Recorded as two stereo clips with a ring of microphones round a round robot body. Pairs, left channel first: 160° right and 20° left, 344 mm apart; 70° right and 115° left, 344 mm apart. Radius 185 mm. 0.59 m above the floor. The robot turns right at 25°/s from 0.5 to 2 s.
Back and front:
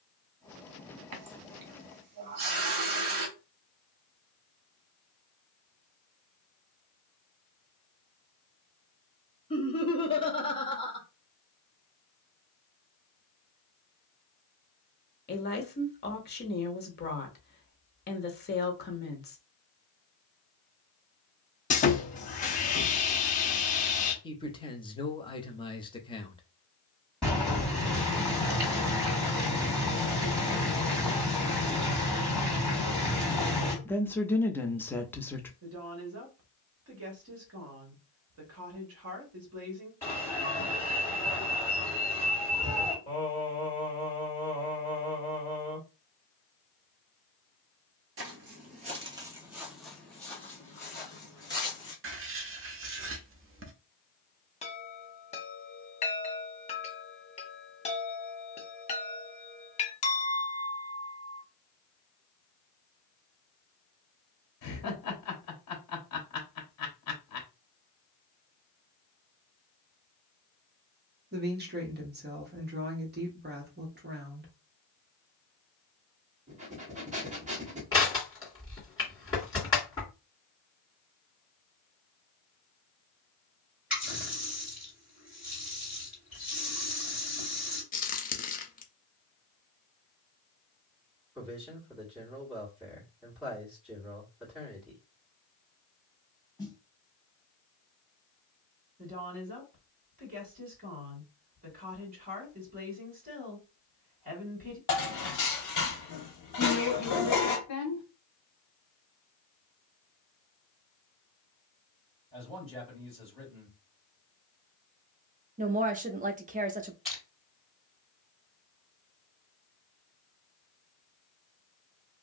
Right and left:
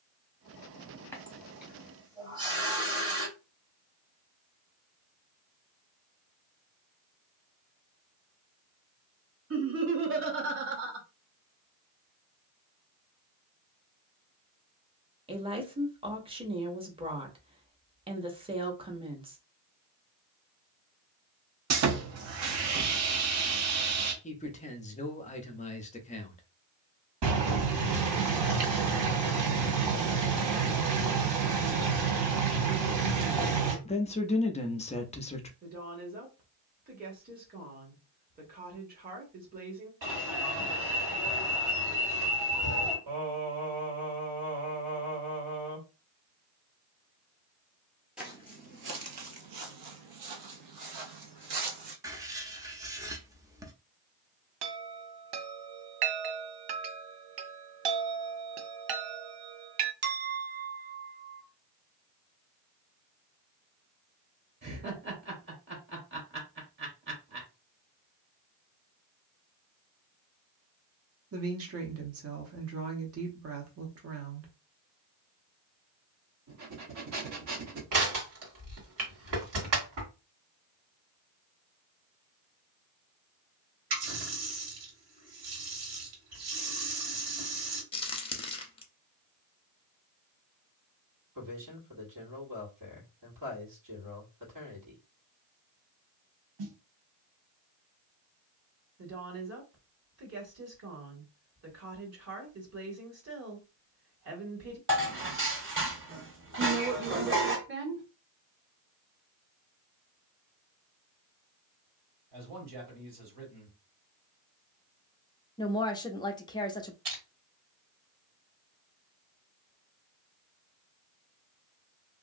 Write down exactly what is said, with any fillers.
A licensed auctioneer was brought, and the sale commenced. He pretends no itemized account. Then Sir Dinadan said to Sir Tristram, "The dawn is up, the guest is gone, the cottage hearth is blazing." Uh... Levine straightened himself and, drawing a deep breath, looked round. Provision for the general welfare implies general fraternity. The dawn is up, the guest is gone, the cottage hearth is blazing still. Heaven pity... You know what you undertake, then? As one Japanese has written, "No more I shouldn't like to carry such a..."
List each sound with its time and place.
1.1 s a running tap: 15° left, 0.9 m; by 3.3 s 35° left, 0.9 m
9.5 s laughter: 135° left, 0.9 m
15.3 s a woman speaking: 175° left, 1.0 m
21.7 s sawing: 140° left, 0.7 m
24.2 s a man speaking: 100° right, 0.7 m
27.2 s boiling: 115° left, 2 m
33.9 s a woman speaking: 85° right, 0.6 m
35.6 s a woman speaking: 55° left, 1.1 m
40.0 s an alarm: 120° left, 2 m
43.1 s singing: 125° left, 1.7 m
48.2 s footsteps: 30° left, 0.6 m; by 51.9 s 125° left, 1.9 m
52.0 s writing: 40° left, 0.7 m
54.6 s a chime: 130° left, 0.5 m
60.0 s a clink: 145° left, 0.8 m
64.6 s laughter: 165° left, 1.5 m
71.3 s a woman speaking: 75° left, 1.0 m
76.5 s breathing: 90° left, 1.1 m
77.9 s crushing: 125° left, 2 m
83.9 s a running tap: 110° left, 2.0 m
87.9 s a crack: 125° right, 0.8 m
91.3 s a man speaking: 110° left, 2.0 m
96.6 s a snare drum: 125° left, 1.0 m
99.0 s a woman speaking: 85° left, 2 m
104.9 s dishes clattering: 170° left, 1.4 m
106.6 s a woman speaking: 165° left, 1.3 m
112.3 s a man speaking: 120° left, 1.9 m
115.6 s a woman speaking: 5° right, 0.6 m
117.0 s crushing: 115° left, 2.0 m